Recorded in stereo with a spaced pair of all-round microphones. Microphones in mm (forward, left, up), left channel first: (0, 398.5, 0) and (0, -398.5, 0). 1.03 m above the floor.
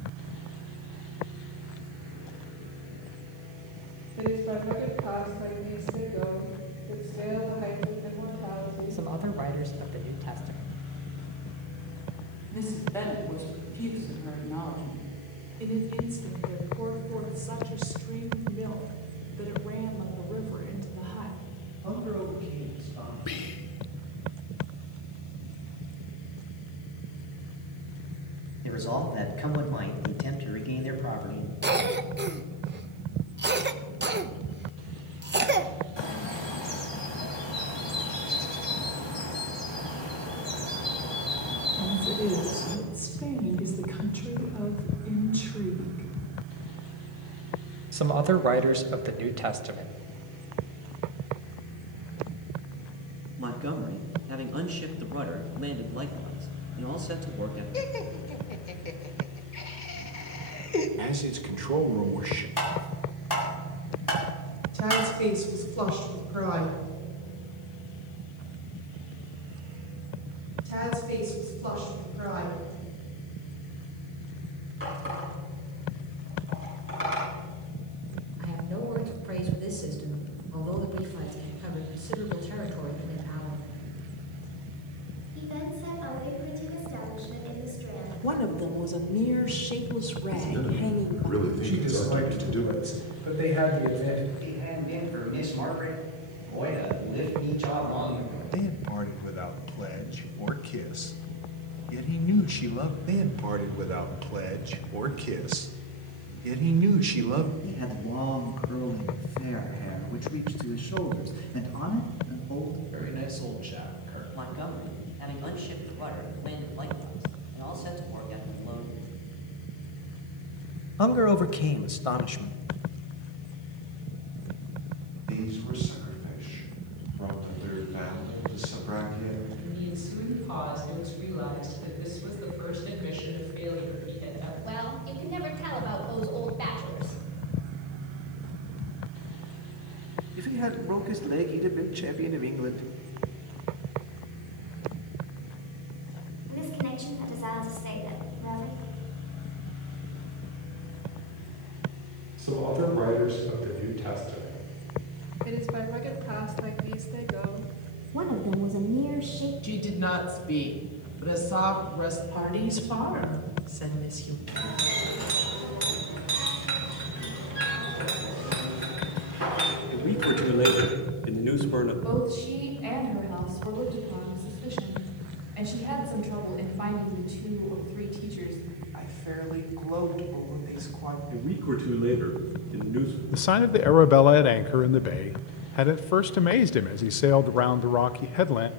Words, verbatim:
It is by rugged paths my knees did go, that scale the heights of immortality. Some other writers of the New Testament. Missus Bennet was profuse in her acknowledgement. In an instant there poured forth such a stream of milk that it ran like a river into the hut. Hunger overcame his father. They resolved that, come what might, they attempt to regain their property. As it is, Spain is the country of intrigue. Some other writers of the New Testament. Montgomery, having unshipped the rudder, landed likewise, and all set to work at as its control room was shut. Tad's face was flushed with pride. Tad's face was flushed with pride. I have no words of praise for this system, although the reflights can cover considerable territory in an hour. He then set out a printing establishment in the Strand. One of them was a mere shapeless rag hanging by. Really she disliked to do it, but they had to admit. If it hadn't been for Miss Margaret, boy, a lift me job long ago. They had parted without pledge or kiss, yet he knew she loved. They had parted without pledge or kiss, yet he knew she loved. He had long, curling, fair hair which reached to his shoulders, and on it an old, very nice old chap, Kirk Montgomery, having unshipped the rudder, landed likewise, and all set to work at the load. Hunger overcame astonishment. These were suckerfish, brought to their family to Sabrakia. The ensuing pause, it was realized that this was the first admission of failure he had ever. Well, you can never tell about those old bachelors. If he hadn't broke his leg, he'd have been champion of England. In this connection, I desire to say that, Reverend, some other writers of the New Testament. It is by rugged paths like these they go. One of them was a mere shape. She did not speak, but a soft rest party's farm, said Miss Hugh. A week or two later, in the New Smyrna, both she and her house were looked upon with suspicion, and she had some trouble in finding the two or three teachers. I fairly gloated over this quite. A week or two later, in the New Smyrna, the sign of the Arabella at anchor in the bay had at first amazed him as he sailed around the rocky headland.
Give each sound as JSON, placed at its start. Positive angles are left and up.
{"t": 4.2, "sound": "a woman speaking", "side_deg": -75, "distance_m": 2.5}
{"t": 8.9, "sound": "a man speaking", "side_deg": -30, "distance_m": 0.7}
{"t": 12.5, "sound": "a woman speaking", "side_deg": 5, "distance_m": 4.0}
{"t": 15.6, "sound": "a woman speaking", "side_deg": -75, "distance_m": 3.0}
{"t": 21.8, "sound": "a man speaking", "side_deg": -45, "distance_m": 7.5}
{"t": 23.3, "sound": "whispering", "side_deg": 50, "distance_m": 0.5}
{"t": 28.6, "sound": "a man speaking", "side_deg": 30, "distance_m": 1.9}
{"t": 31.6, "sound": "a cough", "side_deg": -15, "distance_m": 0.7}
{"t": 36.0, "sound": "a bird", "side_deg": 35, "distance_m": 1.4}
{"t": 41.8, "sound": "a woman speaking", "side_deg": 5, "distance_m": 3.5}
{"t": 47.9, "sound": "a man speaking", "side_deg": -45, "distance_m": 1.0}
{"t": 53.4, "sound": "a man speaking", "side_deg": -15, "distance_m": 1.5}
{"t": 57.7, "sound": "laughter", "side_deg": 70, "distance_m": 1.3}
{"t": 61.0, "sound": "a man speaking", "side_deg": -65, "distance_m": 1.5}
{"t": 62.6, "sound": "tapping", "side_deg": 30, "distance_m": 3.5}
{"t": 64.7, "sound": "a woman speaking", "side_deg": -40, "distance_m": 4.0}
{"t": 70.7, "sound": "a woman speaking", "side_deg": -70, "distance_m": 7.0}
{"t": 74.8, "sound": "a running tap", "side_deg": -15, "distance_m": 6.5}
{"t": 78.4, "sound": "a woman speaking", "side_deg": -60, "distance_m": 3.5}
{"t": 85.3, "sound": "a woman speaking", "side_deg": -15, "distance_m": 7.0}
{"t": 88.2, "sound": "a woman speaking", "side_deg": 65, "distance_m": 1.8}
{"t": 90.3, "sound": "a man speaking", "side_deg": 20, "distance_m": 3.0}
{"t": 91.6, "sound": "a man speaking", "side_deg": -35, "distance_m": 5.5}
{"t": 94.3, "sound": "a man speaking", "side_deg": -55, "distance_m": 7.0}
{"t": 98.5, "sound": "a man speaking", "side_deg": 40, "distance_m": 0.9}
{"t": 103.1, "sound": "a man speaking", "side_deg": -85, "distance_m": 1.3}
{"t": 107.6, "sound": "a man speaking", "side_deg": 20, "distance_m": 1.7}
{"t": 112.9, "sound": "a man speaking", "side_deg": -10, "distance_m": 3.5}
{"t": 114.3, "sound": "a man speaking", "side_deg": 35, "distance_m": 3.5}
{"t": 121.0, "sound": "a man speaking", "side_deg": 45, "distance_m": 0.8}
{"t": 125.3, "sound": "a man speaking", "side_deg": -30, "distance_m": 5.5}
{"t": 129.6, "sound": "a woman speaking", "side_deg": -45, "distance_m": 7.0}
{"t": 134.6, "sound": "a woman speaking", "side_deg": -40, "distance_m": 4.5}
{"t": 140.4, "sound": "a man speaking", "side_deg": -30, "distance_m": 1.2}
{"t": 146.5, "sound": "a woman speaking", "side_deg": -25, "distance_m": 4.0}
{"t": 152.4, "sound": "a man speaking", "side_deg": -30, "distance_m": 3.0}
{"t": 155.4, "sound": "a woman speaking", "side_deg": -60, "distance_m": 2.0}
{"t": 158.1, "sound": "a woman speaking", "side_deg": -25, "distance_m": 1.0}
{"t": 159.6, "sound": "a woman speaking", "side_deg": 20, "distance_m": 1.6}
{"t": 162.3, "sound": "a woman speaking", "side_deg": 50, "distance_m": 3.0}
{"t": 164.5, "sound": "a clink", "side_deg": -30, "distance_m": 3.0}
{"t": 169.9, "sound": "a man speaking", "side_deg": 35, "distance_m": 1.3}
{"t": 172.0, "sound": "a woman speaking", "side_deg": -45, "distance_m": 6.5}
{"t": 178.9, "sound": "a woman speaking", "side_deg": -45, "distance_m": 3.0}
{"t": 181.3, "sound": "a man speaking", "side_deg": -30, "distance_m": 1.6}
{"t": 183.3, "sound": "a man speaking", "side_deg": 70, "distance_m": 0.6}